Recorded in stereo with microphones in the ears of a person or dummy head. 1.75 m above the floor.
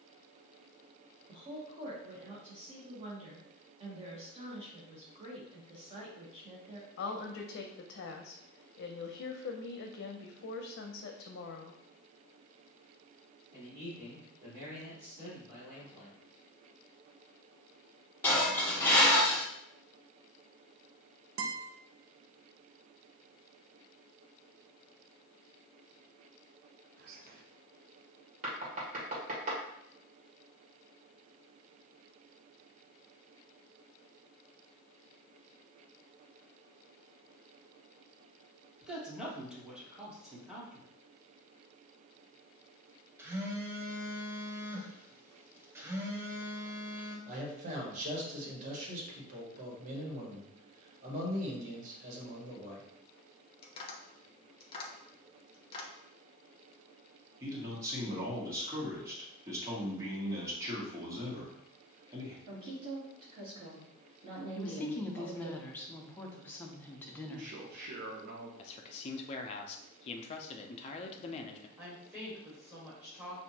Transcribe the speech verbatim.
The whole court went out to see the wonder, and their astonishment was great at the sight which met their eyes. "I'll undertake the task, and you'll hear from me again before sunset tomorrow." In the evening the Marionette stood by lamplight. That's nothing to what it costs him after. I have found just as industrious people, both men and women, among the Indians as among the white. He did not seem at all discouraged, his tone being as cheerful as ever. And he... From Quito to Cuzco, not namely... He was thinking of these matters while Porthos summoned him to dinner. We shall share now. As for Cassim's warehouse, he entrusted it entirely to the management. I'm faint with so much talk.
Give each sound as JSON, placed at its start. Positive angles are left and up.
{"t": 1.3, "sound": "a woman speaking", "side_deg": -40, "distance_m": 1.5}
{"t": 7.0, "sound": "a woman speaking", "side_deg": 60, "distance_m": 0.7}
{"t": 13.5, "sound": "a man speaking", "side_deg": -25, "distance_m": 2.5}
{"t": 18.2, "sound": "dishes clattering", "side_deg": 20, "distance_m": 1.4}
{"t": 21.4, "sound": "a guitar", "side_deg": -75, "distance_m": 0.6}
{"t": 27.0, "sound": "whispering", "side_deg": -50, "distance_m": 0.8}
{"t": 28.4, "sound": "knocking", "side_deg": -40, "distance_m": 1.5}
{"t": 38.8, "sound": "a woman speaking", "side_deg": 0, "distance_m": 1.9}
{"t": 43.2, "sound": "a phone buzzing", "side_deg": -5, "distance_m": 0.9}
{"t": 47.3, "sound": "a man speaking", "side_deg": -35, "distance_m": 1.6}
{"t": 53.6, "sound": "tapping", "side_deg": 40, "distance_m": 1.1}
{"t": 57.4, "sound": "a man speaking", "side_deg": -15, "distance_m": 1.7}
{"t": 62.5, "sound": "a woman speaking", "side_deg": -35, "distance_m": 2.5}
{"t": 64.5, "sound": "a woman speaking", "side_deg": 10, "distance_m": 0.6}
{"t": 67.3, "sound": "a man speaking", "side_deg": -55, "distance_m": 0.9}
{"t": 68.6, "sound": "a man speaking", "side_deg": 45, "distance_m": 0.6}
{"t": 71.8, "sound": "a woman speaking", "side_deg": -15, "distance_m": 1.7}